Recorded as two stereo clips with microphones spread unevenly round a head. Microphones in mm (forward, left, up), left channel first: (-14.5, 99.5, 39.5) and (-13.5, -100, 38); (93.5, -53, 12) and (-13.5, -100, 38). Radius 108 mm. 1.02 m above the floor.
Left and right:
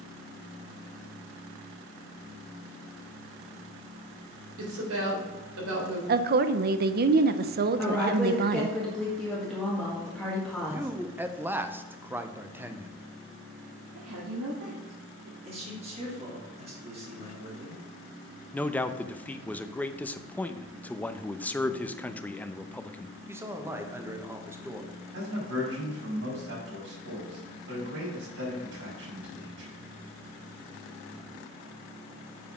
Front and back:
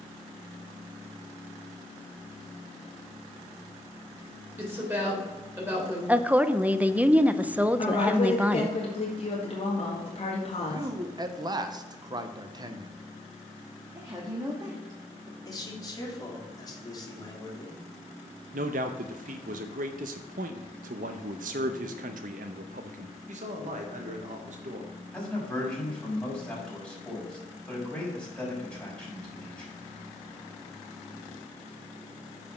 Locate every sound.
4.6 s a woman speaking: 85° right, 3.5 m
6.1 s a woman speaking: 70° right, 0.6 m
7.8 s a woman speaking: 5° left, 1.7 m
10.7 s a man speaking: 150° right, 0.7 m
13.9 s a woman speaking: 95° right, 1.5 m
15.4 s a man speaking: 30° right, 3 m
18.5 s a man speaking: 175° left, 0.6 m
23.3 s a man speaking: 165° right, 1.2 m
25.1 s a man speaking: 55° right, 4.5 m